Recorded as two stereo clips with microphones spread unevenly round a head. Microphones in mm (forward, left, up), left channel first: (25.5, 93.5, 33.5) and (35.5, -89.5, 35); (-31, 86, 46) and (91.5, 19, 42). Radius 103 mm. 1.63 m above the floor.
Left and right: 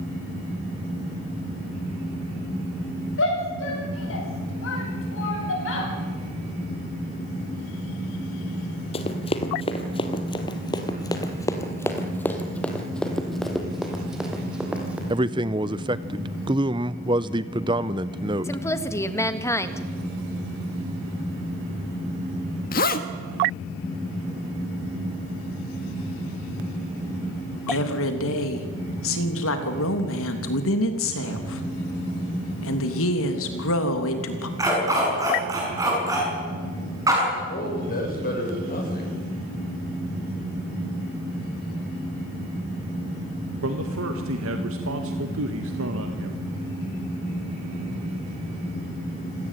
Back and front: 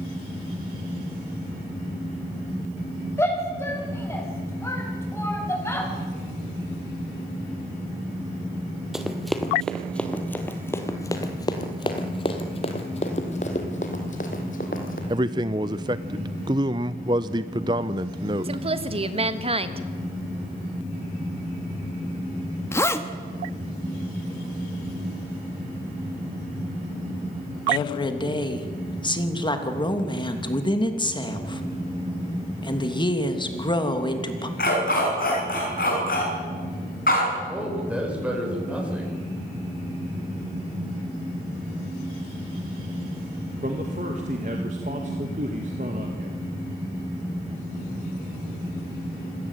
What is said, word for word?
Everything was affected. Gloom was the predominant note. Simplicity of mankind. Every day seems like a romance within itself, and the years grow into... Oh, that's better than nothing. From the first, he had responsible duties thrown on him.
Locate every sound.
3.2 s a shout: 80° left, 9.5 m
8.9 s running footsteps: 60° left, 1.9 m; by 15.0 s 170° right, 3 m
15.1 s a man speaking: 60° right, 0.5 m
18.4 s a woman speaking: 20° left, 1.7 m
22.7 s a zipper: 90° left, 1.2 m
27.7 s a woman speaking: 95° left, 3 m
34.6 s a dog barking: 160° right, 6.5 m
37.5 s a man speaking: 55° left, 9 m
43.6 s a man speaking: 85° right, 1.7 m